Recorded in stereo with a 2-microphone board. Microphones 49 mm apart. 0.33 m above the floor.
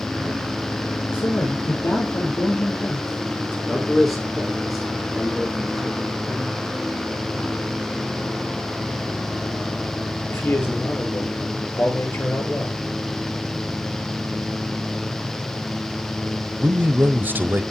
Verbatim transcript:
Sir, without a golden place. God bless the If he is not a woman, all will turn out well. When we rose to wake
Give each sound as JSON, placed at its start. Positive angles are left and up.
{"t": 1.1, "sound": "a man speaking", "side_deg": 55, "distance_m": 7.5}
{"t": 3.7, "sound": "a man speaking", "side_deg": 5, "distance_m": 5.0}
{"t": 10.3, "sound": "a man speaking", "side_deg": 50, "distance_m": 5.5}
{"t": 16.6, "sound": "a man speaking", "side_deg": -40, "distance_m": 1.3}